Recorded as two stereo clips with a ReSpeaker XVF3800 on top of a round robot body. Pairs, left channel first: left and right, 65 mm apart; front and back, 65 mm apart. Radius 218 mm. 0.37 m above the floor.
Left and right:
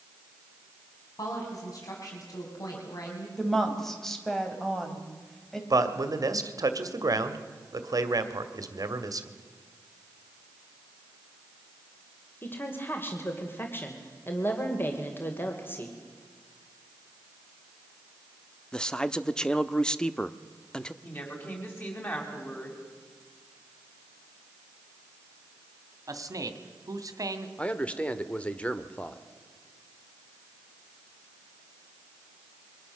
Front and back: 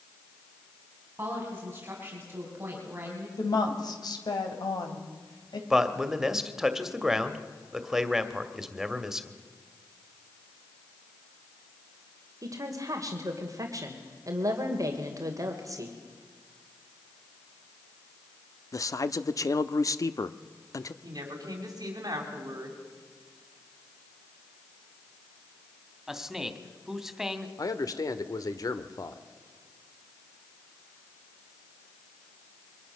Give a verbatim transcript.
The months sped on. It But when the nest touches the ground, the clay rampart is never missing. He turns hash into a confection and liver and bacon into a delicacy. The sides of the channel grew steeper until he never came to see them afterward. A snake whose fang... I understand it was a German thought.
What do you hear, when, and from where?
1.2 s a woman speaking: 120° left, 5 m
3.4 s a woman speaking: 5° left, 3.5 m
5.7 s a man speaking: 95° right, 2 m
12.4 s a woman speaking: 150° left, 2.5 m
18.7 s a man speaking: 15° left, 1.1 m
21.0 s a woman speaking: 150° left, 4.5 m
26.1 s a man speaking: 95° right, 2.5 m
27.6 s a man speaking: 20° left, 1.7 m